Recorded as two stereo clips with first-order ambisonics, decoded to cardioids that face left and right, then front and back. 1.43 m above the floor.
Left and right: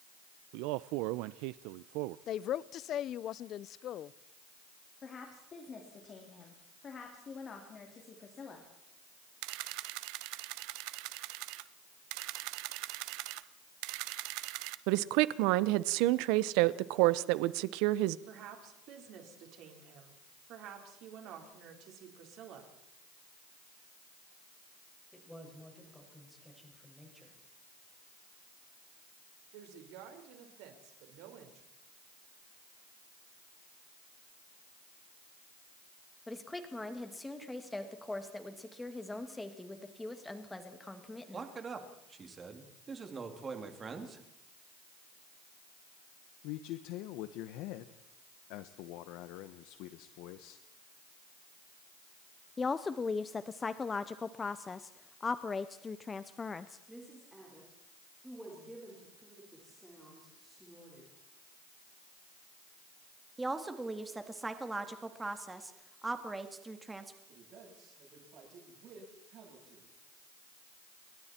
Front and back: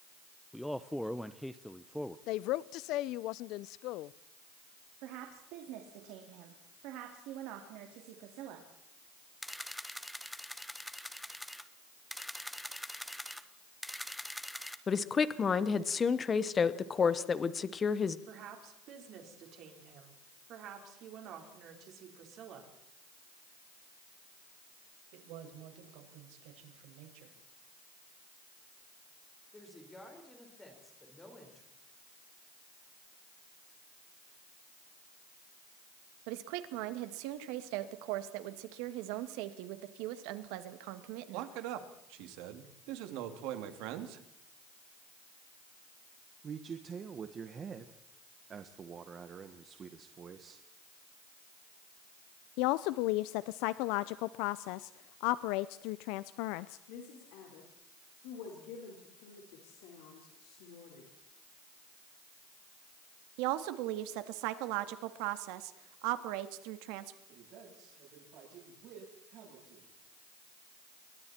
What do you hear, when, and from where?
0.5 s a man speaking: 90° right, 0.6 m
2.3 s a woman speaking: 35° left, 0.6 m
5.0 s a woman speaking: 155° left, 3 m
9.4 s a camera shutter: 90° right, 0.9 m
14.9 s a woman speaking: 70° right, 0.8 m
18.3 s a woman speaking: 135° right, 4.5 m
25.1 s a man speaking: straight behind, 6 m
29.5 s a woman speaking: 80° right, 4.5 m
36.3 s a woman speaking: 175° left, 2 m
41.3 s a man speaking: 160° right, 2.5 m
46.4 s a man speaking: 115° left, 1.1 m
52.6 s a woman speaking: 15° left, 0.6 m
56.9 s a woman speaking: 5° right, 4.5 m
63.4 s a woman speaking: 170° right, 1.9 m
67.3 s a man speaking: 135° right, 9.5 m